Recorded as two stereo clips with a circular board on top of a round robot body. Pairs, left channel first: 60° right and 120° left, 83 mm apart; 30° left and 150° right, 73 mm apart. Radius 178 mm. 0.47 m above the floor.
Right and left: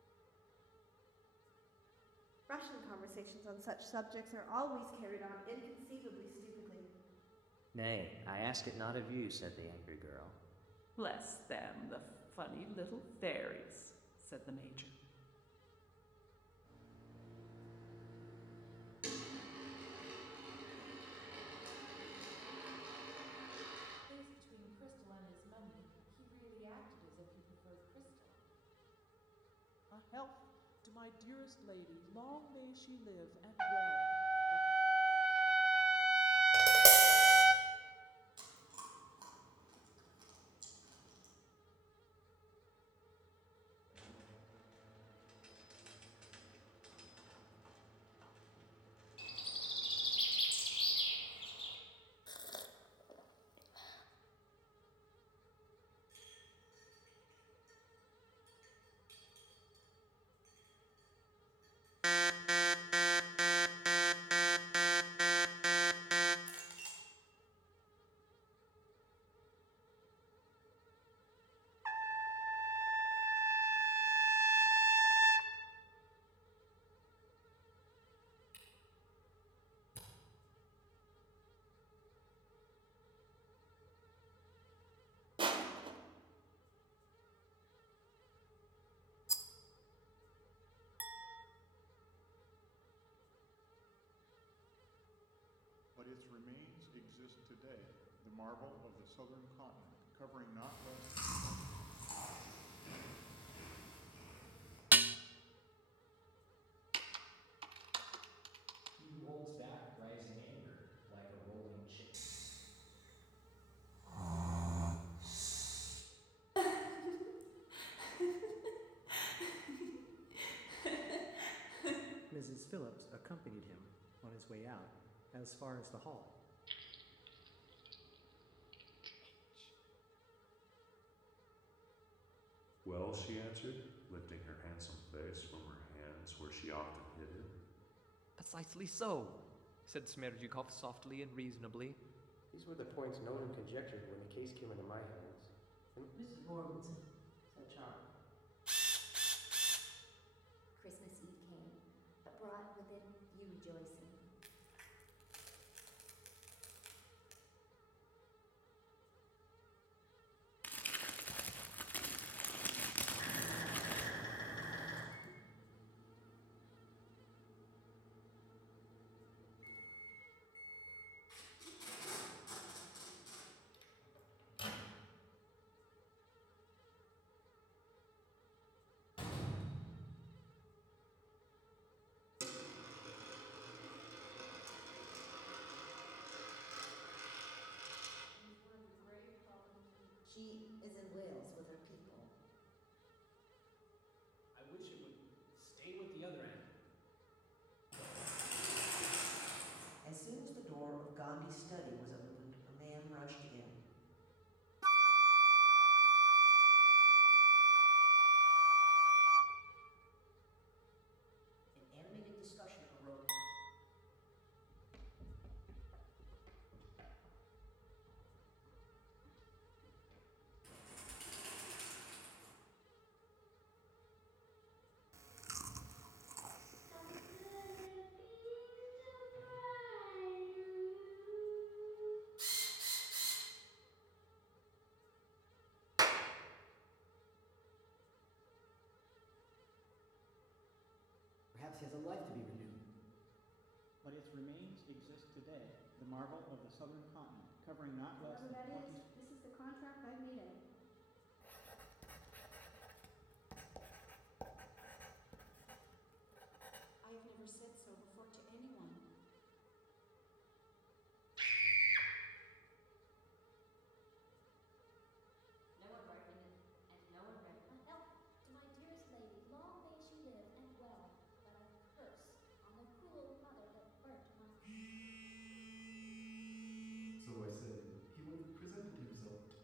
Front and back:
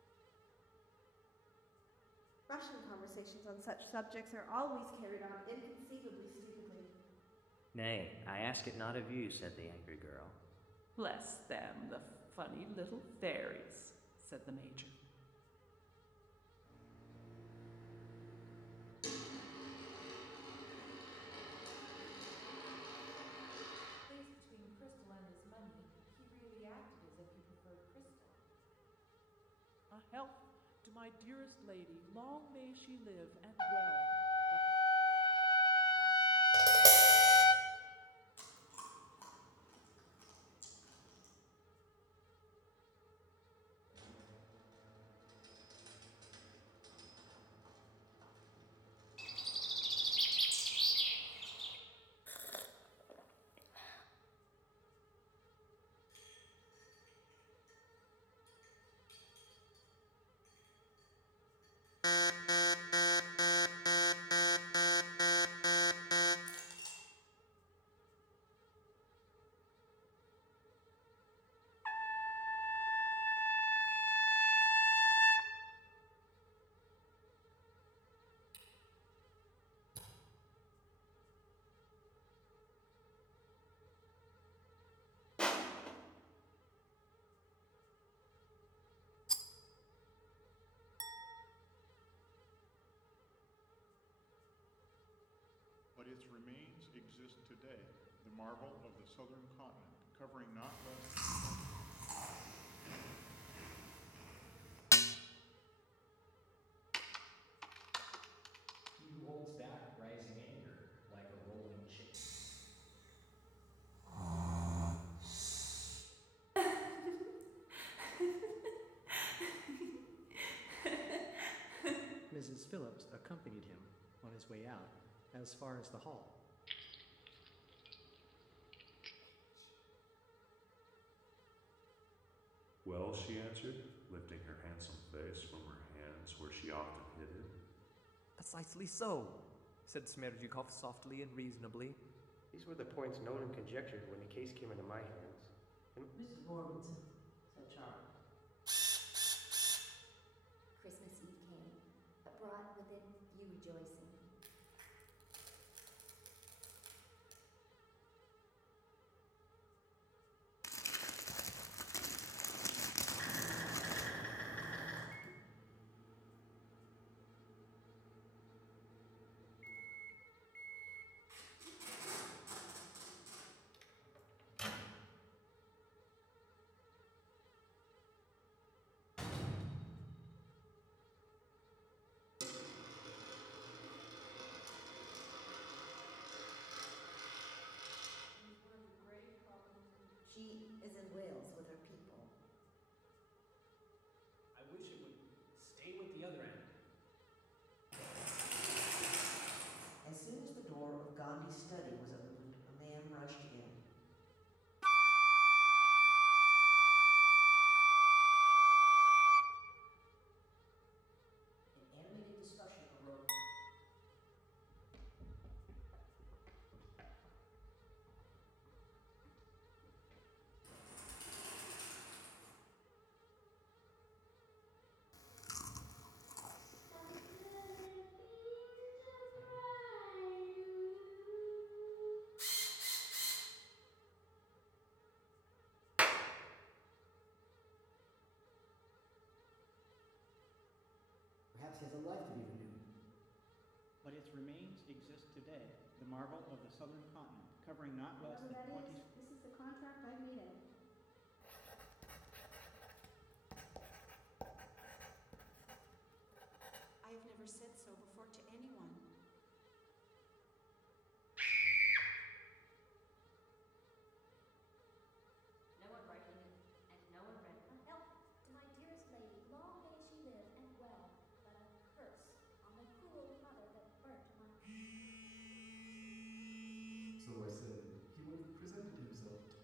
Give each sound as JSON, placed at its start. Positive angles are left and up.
{"t": 2.5, "sound": "a woman speaking", "azimuth_deg": 45, "distance_m": 2.0}
{"t": 7.7, "sound": "a man speaking", "azimuth_deg": 90, "distance_m": 1.1}
{"t": 11.0, "sound": "a woman speaking", "azimuth_deg": -110, "distance_m": 1.4}
{"t": 16.6, "sound": "a microwave", "azimuth_deg": 100, "distance_m": 8.0}
{"t": 19.0, "sound": "a dropped coin", "azimuth_deg": 50, "distance_m": 4.0}
{"t": 24.1, "sound": "a woman speaking", "azimuth_deg": 90, "distance_m": 3.0}
{"t": 29.9, "sound": "a woman speaking", "azimuth_deg": -90, "distance_m": 1.1}
{"t": 33.6, "sound": "a trumpet", "azimuth_deg": 35, "distance_m": 0.6}
{"t": 36.5, "sound": "tapping", "azimuth_deg": 170, "distance_m": 1.2}
{"t": 38.4, "sound": "chewing", "azimuth_deg": 90, "distance_m": 4.0}
{"t": 43.9, "sound": "a squeak", "azimuth_deg": -160, "distance_m": 1.6}
{"t": 49.2, "sound": "a bird", "azimuth_deg": -55, "distance_m": 2.0}
{"t": 52.3, "sound": "a gasp", "azimuth_deg": -35, "distance_m": 0.9}
{"t": 56.1, "sound": "a clink", "azimuth_deg": 70, "distance_m": 5.0}
{"t": 62.0, "sound": "an alarm", "azimuth_deg": 35, "distance_m": 0.7}
{"t": 66.5, "sound": "a clink", "azimuth_deg": 45, "distance_m": 2.0}
{"t": 71.8, "sound": "a trumpet", "azimuth_deg": 80, "distance_m": 0.9}
{"t": 78.5, "sound": "a camera shutter", "azimuth_deg": -125, "distance_m": 3.0}
{"t": 85.4, "sound": "crushing", "azimuth_deg": 110, "distance_m": 1.3}
{"t": 89.3, "sound": "a rattle", "azimuth_deg": -45, "distance_m": 0.9}
{"t": 91.0, "sound": "a clink", "azimuth_deg": -170, "distance_m": 0.6}
{"t": 96.0, "sound": "a man speaking", "azimuth_deg": 105, "distance_m": 1.7}
{"t": 100.6, "sound": "chewing", "azimuth_deg": -80, "distance_m": 3.0}
{"t": 104.9, "sound": "dishes clattering", "azimuth_deg": 55, "distance_m": 0.5}
{"t": 106.9, "sound": "typing on a keyboard", "azimuth_deg": 110, "distance_m": 0.6}
{"t": 109.0, "sound": "a man speaking", "azimuth_deg": 120, "distance_m": 3.5}
{"t": 112.1, "sound": "snoring", "azimuth_deg": 170, "distance_m": 0.6}
{"t": 116.6, "sound": "a giggle", "azimuth_deg": -85, "distance_m": 2.0}
{"t": 122.3, "sound": "a man speaking", "azimuth_deg": 140, "distance_m": 1.1}
{"t": 126.7, "sound": "keys jangling", "azimuth_deg": 120, "distance_m": 1.3}
{"t": 129.2, "sound": "whispering", "azimuth_deg": 15, "distance_m": 1.0}
{"t": 132.8, "sound": "a man speaking", "azimuth_deg": -100, "distance_m": 1.7}
{"t": 138.4, "sound": "a man speaking", "azimuth_deg": 50, "distance_m": 0.8}
{"t": 142.5, "sound": "a man speaking", "azimuth_deg": -45, "distance_m": 1.8}
{"t": 146.2, "sound": "a woman speaking", "azimuth_deg": 75, "distance_m": 5.0}
{"t": 148.7, "sound": "a drill", "azimuth_deg": -165, "distance_m": 1.1}
{"t": 150.8, "sound": "a woman speaking", "azimuth_deg": -110, "distance_m": 2.5}
{"t": 154.4, "sound": "a crack", "azimuth_deg": -160, "distance_m": 1.8}
{"t": 160.6, "sound": "crumpling", "azimuth_deg": 5, "distance_m": 1.1}
{"t": 163.1, "sound": "typing on a keyboard", "azimuth_deg": -40, "distance_m": 7.0}
{"t": 165.1, "sound": "a microwave", "azimuth_deg": -40, "distance_m": 1.7}
{"t": 171.3, "sound": "tape being pulled", "azimuth_deg": -100, "distance_m": 5.0}
{"t": 173.7, "sound": "a microwave", "azimuth_deg": -50, "distance_m": 2.0}
{"t": 179.2, "sound": "a door slam", "azimuth_deg": -50, "distance_m": 3.0}
{"t": 182.4, "sound": "a dropped coin", "azimuth_deg": 180, "distance_m": 2.0}
{"t": 188.4, "sound": "a woman speaking", "azimuth_deg": -25, "distance_m": 4.5}
{"t": 190.2, "sound": "a woman speaking", "azimuth_deg": -35, "distance_m": 3.0}
{"t": 194.5, "sound": "a man speaking", "azimuth_deg": -105, "distance_m": 3.0}
{"t": 197.9, "sound": "a bird", "azimuth_deg": -80, "distance_m": 4.5}
{"t": 200.0, "sound": "a woman speaking", "azimuth_deg": 65, "distance_m": 4.5}
{"t": 204.8, "sound": "a flute", "azimuth_deg": 130, "distance_m": 1.0}
{"t": 211.8, "sound": "a man speaking", "azimuth_deg": 20, "distance_m": 5.0}
{"t": 213.3, "sound": "a clink", "azimuth_deg": 70, "distance_m": 0.7}
{"t": 214.7, "sound": "running footsteps", "azimuth_deg": -155, "distance_m": 3.0}
{"t": 220.6, "sound": "a bird", "azimuth_deg": 30, "distance_m": 6.5}
{"t": 225.1, "sound": "chewing", "azimuth_deg": 65, "distance_m": 0.6}
{"t": 226.9, "sound": "singing", "azimuth_deg": 45, "distance_m": 7.0}
{"t": 232.4, "sound": "a drill", "azimuth_deg": 85, "distance_m": 6.0}
{"t": 236.0, "sound": "a clap", "azimuth_deg": 145, "distance_m": 1.4}
{"t": 241.5, "sound": "a man speaking", "azimuth_deg": -150, "distance_m": 2.5}
{"t": 244.0, "sound": "a man speaking", "azimuth_deg": 125, "distance_m": 1.2}
{"t": 248.1, "sound": "a woman speaking", "azimuth_deg": -5, "distance_m": 1.8}
{"t": 251.4, "sound": "writing", "azimuth_deg": -15, "distance_m": 1.4}
{"t": 257.0, "sound": "a woman speaking", "azimuth_deg": -60, "distance_m": 2.5}
{"t": 261.4, "sound": "a scream", "azimuth_deg": 140, "distance_m": 3.0}
{"t": 265.8, "sound": "a woman speaking", "azimuth_deg": 95, "distance_m": 6.0}
{"t": 267.7, "sound": "a woman speaking", "azimuth_deg": -25, "distance_m": 3.0}
{"t": 274.6, "sound": "a phone buzzing", "azimuth_deg": -90, "distance_m": 8.5}
{"t": 277.2, "sound": "a man speaking", "azimuth_deg": -125, "distance_m": 7.0}